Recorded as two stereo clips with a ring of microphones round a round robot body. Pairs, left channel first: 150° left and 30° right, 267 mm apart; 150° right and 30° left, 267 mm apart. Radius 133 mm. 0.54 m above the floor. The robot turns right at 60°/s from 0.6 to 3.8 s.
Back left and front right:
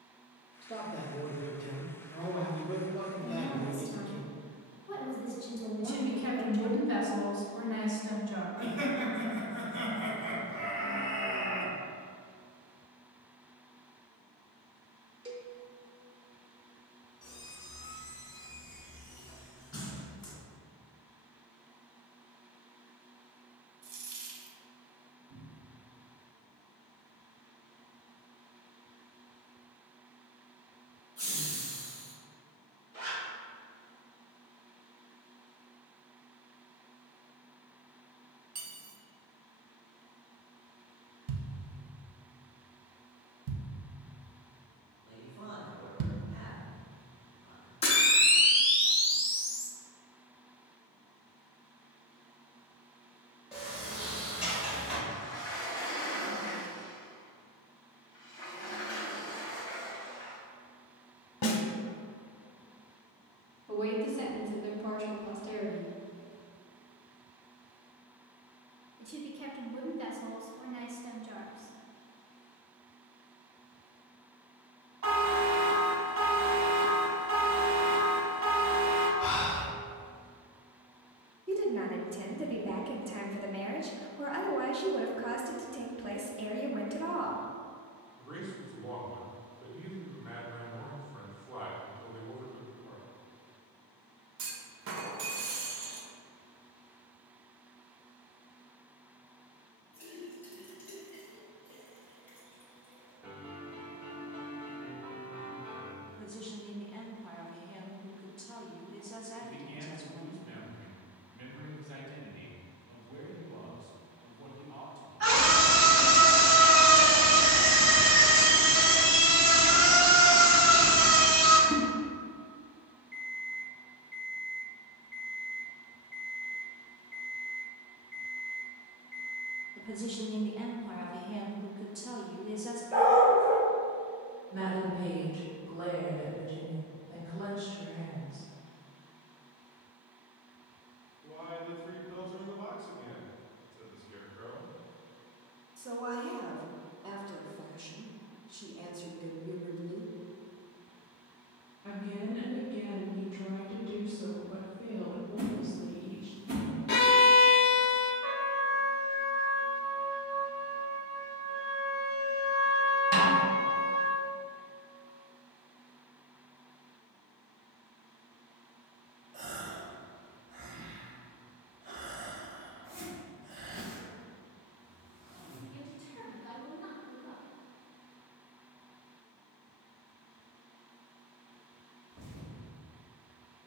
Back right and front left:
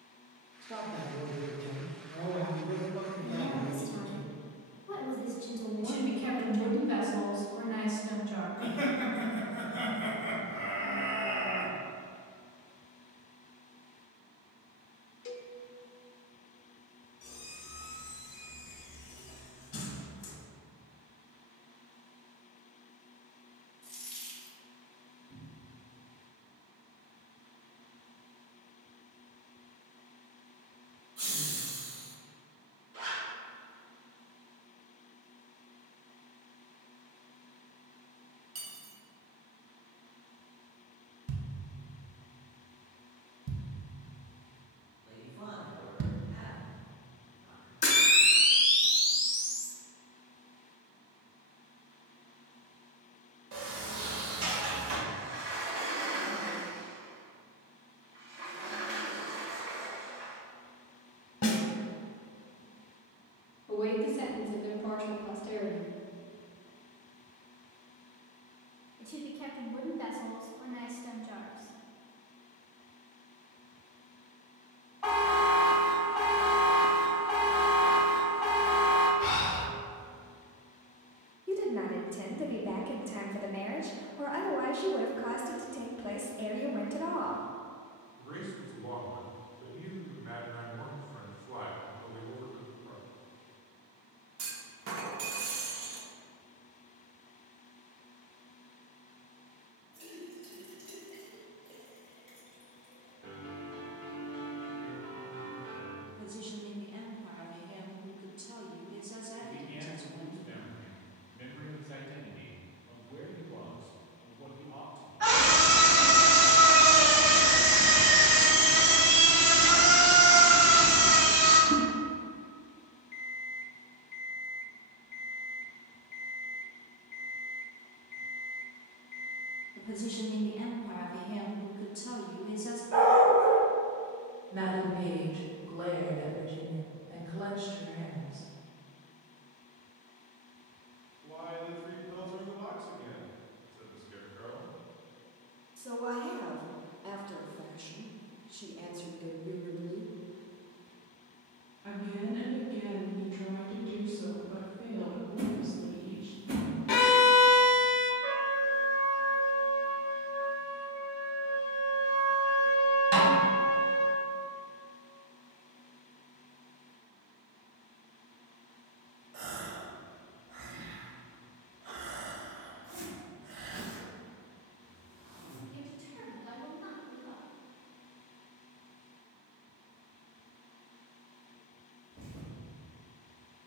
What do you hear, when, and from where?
0.6 s a man speaking: 105° left, 0.9 m; by 4.2 s 65° right, 0.9 m
3.2 s a woman speaking: 155° left, 1.1 m; by 6.8 s 170° right, 1.1 m
5.8 s a woman speaking: 5° left, 1.9 m
8.6 s laughter: 50° right, 1.7 m
15.2 s a cowbell: 100° right, 0.5 m
17.2 s a squeak: 135° right, 0.7 m
23.8 s a dropped coin: 65° right, 0.7 m
25.3 s a cupboard door: 45° right, 0.8 m
31.2 s laughter: 45° left, 1.8 m
32.9 s a zipper: 50° left, 1.9 m
38.5 s cutlery clinking: 10° right, 0.8 m
41.3 s a thud: 20° right, 0.6 m
45.0 s a man speaking: 45° left, 1.7 m
47.8 s a camera shutter: 175° right, 0.8 m
53.5 s a sliding door: 55° left, 1.4 m
55.1 s a sliding door: 75° left, 1.0 m
61.4 s a snare drum: 175° left, 0.7 m
63.7 s a woman speaking: 90° right, 1.1 m
69.0 s a woman speaking: 35° right, 0.7 m
75.0 s a buzzer: 55° right, 0.8 m
79.2 s breathing: 165° right, 0.5 m
81.5 s a woman speaking: 35° right, 0.6 m
88.2 s a man speaking: 55° left, 1.2 m
94.4 s a clunk: straight ahead, 0.6 m
99.9 s a splash: 75° left, 1.3 m
103.2 s a piano: 50° left, 1.1 m
106.1 s a woman speaking: 65° left, 0.7 m
109.4 s a man speaking: 50° right, 1.5 m
115.2 s a scream: 5° right, 1.6 m
121.7 s a whoosh: 70° left, 0.6 m
123.1 s an alarm clock: 120° right, 0.5 m
129.8 s a woman speaking: 115° right, 0.7 m
132.9 s a dog barking: 50° left, 1.6 m
134.5 s a woman speaking: straight ahead, 1.6 m
141.2 s a man speaking: 35° left, 1.3 m
145.8 s a woman speaking: 5° left, 0.7 m
151.8 s a woman speaking: 50° left, 1.7 m
155.4 s a whoosh: 10° left, 1.2 m
156.9 s a violin: 155° right, 0.6 m
158.2 s a trumpet: 10° right, 1.8 m
163.1 s a snare drum: 10° left, 1.9 m
169.3 s a gasp: 30° left, 0.6 m
172.8 s a zipper: 50° left, 2.0 m
175.7 s a woman speaking: 70° left, 1.6 m
182.1 s a thud: 15° right, 1.2 m